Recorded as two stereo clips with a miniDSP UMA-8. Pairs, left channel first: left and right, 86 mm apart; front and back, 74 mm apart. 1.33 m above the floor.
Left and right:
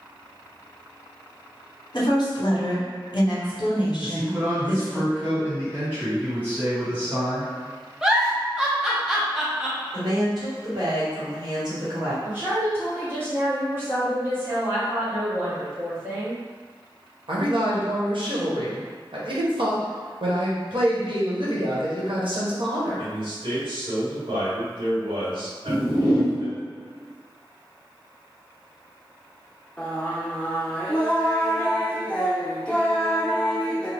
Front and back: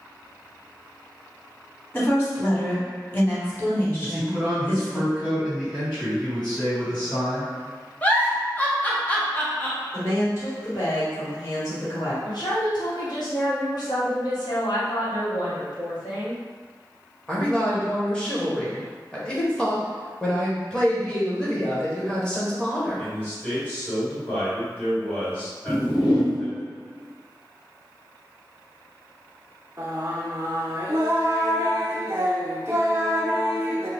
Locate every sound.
1.9 s a woman speaking: 60° left, 1.0 m
4.0 s a man speaking: 30° right, 1.9 m
8.0 s a giggle: 20° right, 0.5 m
9.9 s a woman speaking: 50° right, 1.5 m
12.2 s a woman speaking: 25° right, 1.1 m
17.3 s a man speaking: 80° right, 0.9 m
23.0 s a man speaking: 70° right, 1.6 m
25.7 s a whoosh: 35° right, 1.6 m
29.8 s singing: 160° left, 0.5 m